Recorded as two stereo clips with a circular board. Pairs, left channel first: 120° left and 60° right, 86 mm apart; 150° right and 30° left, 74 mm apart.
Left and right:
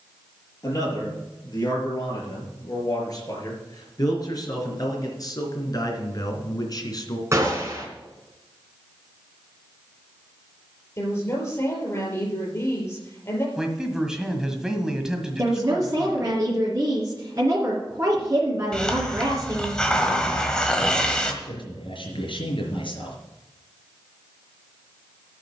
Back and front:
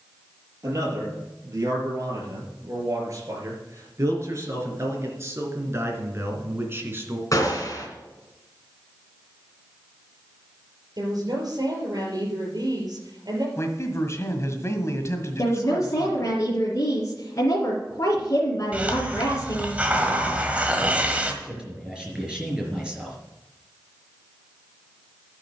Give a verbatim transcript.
Another, the Argoronida, or water spider, builds herself an elegant silken diving bell in which she stores. There was no sand around either of these, and they My feverish hand has vainly attempted to There was no sand around either of these, and they were quite hidden by the long grass beneath. Thinking that I should be ashamed of myself.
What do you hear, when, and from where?
0.6 s a man speaking: 75° left, 5.5 m; by 7.2 s 85° left, 2.5 m
7.3 s a gunshot: 115° right, 3 m
11.0 s a woman speaking: 60° left, 4.5 m
13.6 s a man speaking: 140° right, 1.6 m
15.4 s a woman speaking: 110° right, 3 m
18.7 s a hiss: 55° left, 1.4 m
21.4 s a man speaking: 105° left, 4.5 m